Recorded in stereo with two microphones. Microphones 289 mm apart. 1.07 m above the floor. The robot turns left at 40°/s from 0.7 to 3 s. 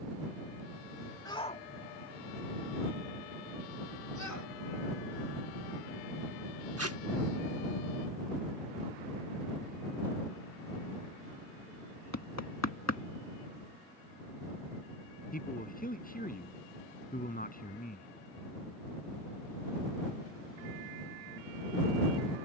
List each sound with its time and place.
1.2 s a shout: 15° left (ahead or behind); by 4.5 s 80° left
6.8 s tape being pulled: 55° right (ahead or behind)
12.1 s knocking: 65° left (ahead or behind)
15.3 s a man speaking: 30° left (ahead or behind)